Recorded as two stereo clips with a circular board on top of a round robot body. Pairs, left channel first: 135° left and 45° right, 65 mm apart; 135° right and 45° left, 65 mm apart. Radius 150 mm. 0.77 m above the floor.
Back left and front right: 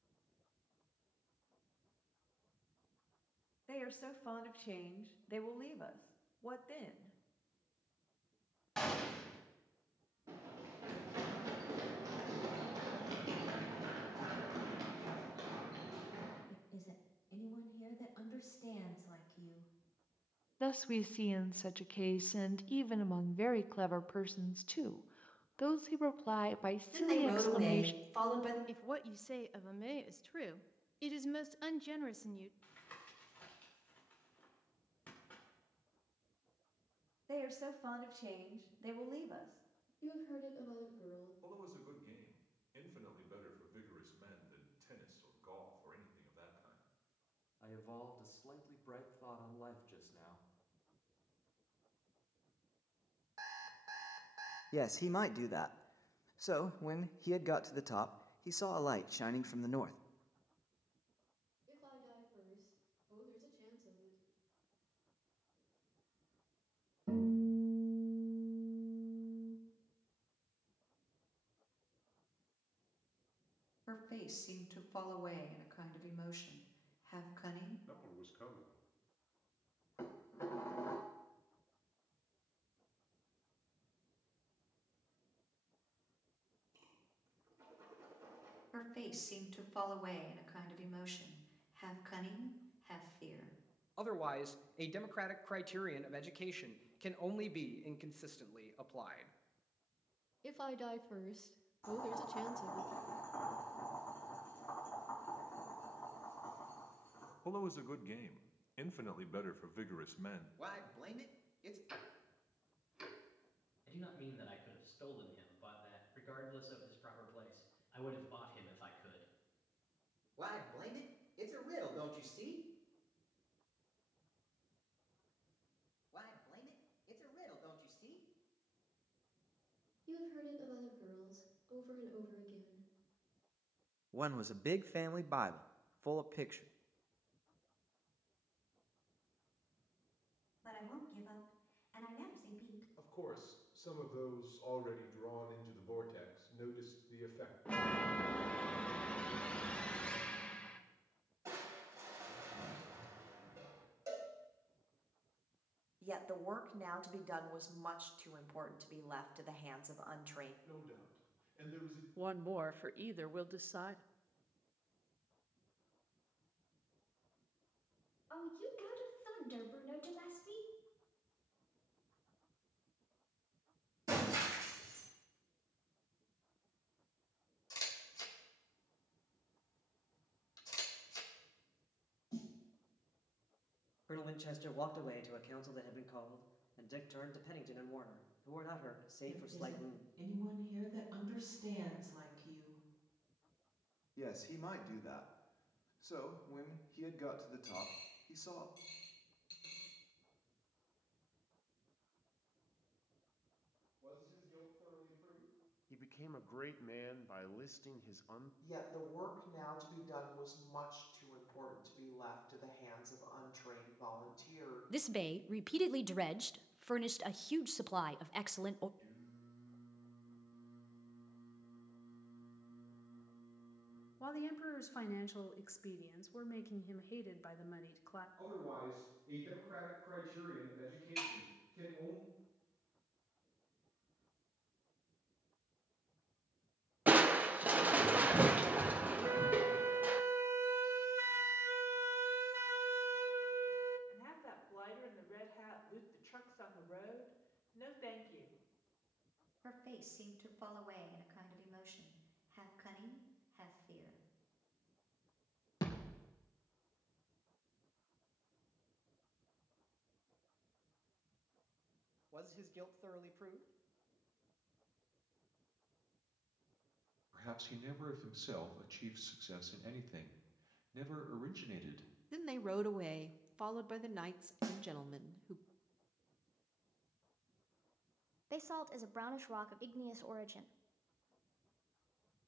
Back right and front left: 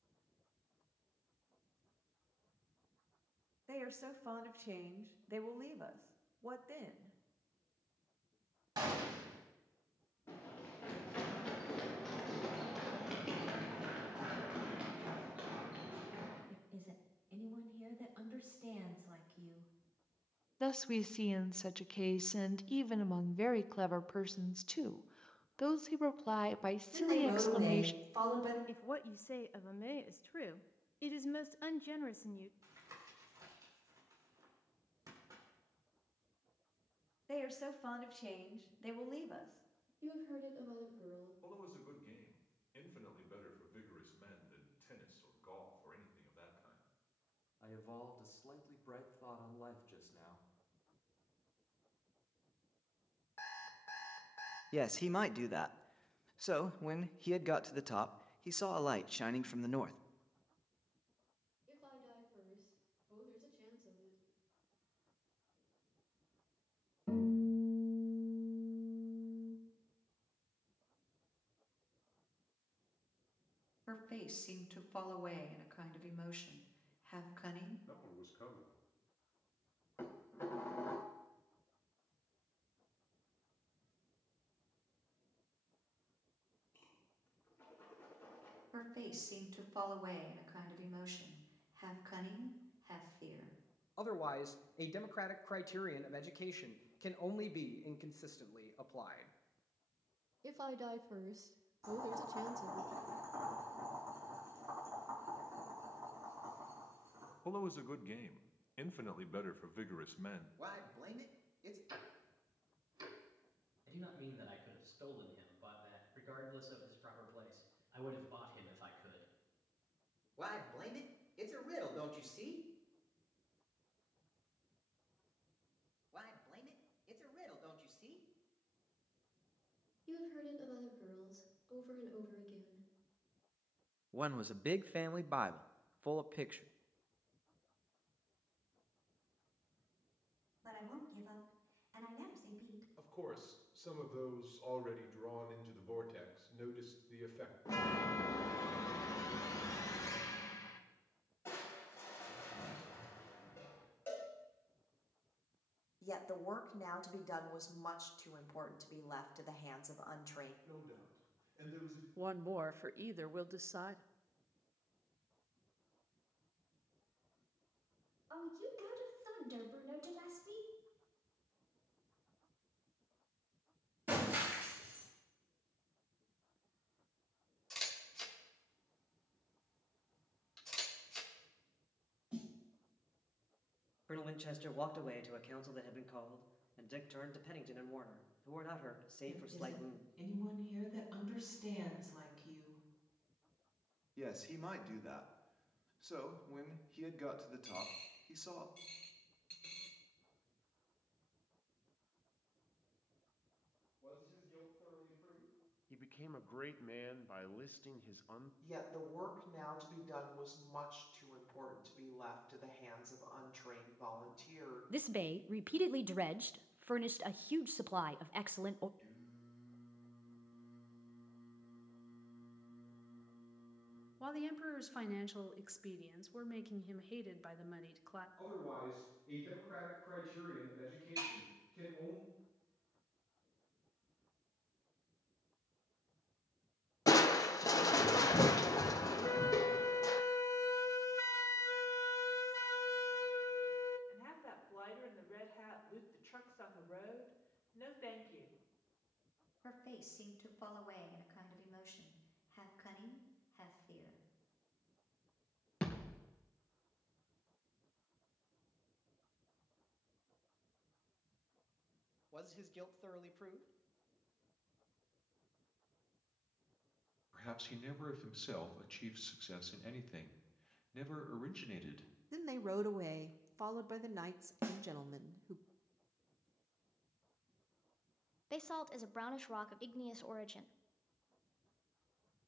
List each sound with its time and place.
3.7 s a woman speaking: 80° left, 1.2 m
8.8 s a gunshot: 55° left, 3 m
10.3 s running footsteps: 80° right, 5 m; by 16.4 s 15° right, 9.5 m
16.5 s a woman speaking: 105° left, 5 m
20.6 s a woman speaking: 165° left, 0.7 m
26.9 s a woman speaking: 40° left, 4.5 m
28.7 s a woman speaking: 145° right, 0.6 m
32.6 s tapping: 70° left, 4.5 m
37.3 s a woman speaking: 50° right, 2 m
40.0 s a woman speaking: 95° left, 5 m
41.4 s a man speaking: 75° right, 3 m
47.6 s a man speaking: straight behind, 2 m
53.4 s an alarm clock: 80° right, 1.5 m
54.7 s a man speaking: 145° left, 0.6 m
61.7 s a woman speaking: 25° right, 5 m
67.1 s a guitar: 55° right, 6.5 m
73.9 s a woman speaking: 155° left, 2 m
77.9 s a man speaking: 150° right, 2.5 m
80.0 s dishes clattering: 175° left, 3.5 m
86.7 s a whoosh: 75° right, 5.5 m
88.7 s a woman speaking: 50° left, 3 m
94.0 s a man speaking: 140° right, 1.0 m
100.4 s a woman speaking: 55° left, 1.1 m
101.8 s boiling: 75° left, 5.5 m
107.5 s a man speaking: 175° left, 0.9 m
110.6 s a man speaking: 35° left, 2.0 m
111.9 s ticking: 35° left, 2 m
113.9 s a man speaking: 75° left, 5.5 m
120.4 s a man speaking: 40° right, 4 m
126.1 s a man speaking: 125° left, 2.5 m
130.1 s a woman speaking: 45° right, 4 m
134.1 s a man speaking: 10° right, 0.5 m
140.6 s a woman speaking: 75° left, 7 m
143.0 s a man speaking: 130° left, 4.5 m
147.7 s a chime: 155° right, 1.4 m
151.4 s crushing: 85° right, 6 m
154.1 s a cowbell: 75° right, 5 m
156.0 s a woman speaking: 105° right, 1.6 m
160.6 s a man speaking: 20° left, 7.5 m
162.2 s a woman speaking: 10° left, 0.6 m
168.3 s a woman speaking: 75° left, 3.5 m
174.1 s breaking glass: 10° right, 5.5 m
177.7 s a camera shutter: 145° left, 3 m
182.3 s a snare drum: 120° left, 4 m
184.1 s a man speaking: 155° left, 1.5 m
189.3 s a woman speaking: 40° right, 6.5 m
194.2 s a man speaking: 125° left, 2 m
197.7 s a dropped coin: 150° left, 2.5 m
204.0 s a man speaking: 75° right, 8 m
205.9 s a man speaking: 170° left, 0.9 m
208.6 s a woman speaking: 140° left, 4.5 m
214.9 s a woman speaking: 40° left, 0.6 m
219.0 s singing: 45° right, 5 m
224.2 s a woman speaking: 130° left, 1.2 m
228.4 s a man speaking: 50° right, 7.5 m
231.2 s breaking glass: 50° left, 7.5 m
237.1 s crushing: 110° right, 0.8 m
239.2 s a flute: 95° right, 0.6 m
244.1 s a woman speaking: 175° left, 2.5 m
249.6 s a woman speaking: 90° right, 2 m
255.8 s a thud: 150° left, 3.5 m
262.3 s a man speaking: 45° right, 1.3 m
267.3 s a man speaking: 55° right, 1.6 m
272.3 s a woman speaking: 25° left, 0.7 m
274.6 s a snare drum: 10° right, 0.7 m
278.5 s a woman speaking: 60° right, 0.7 m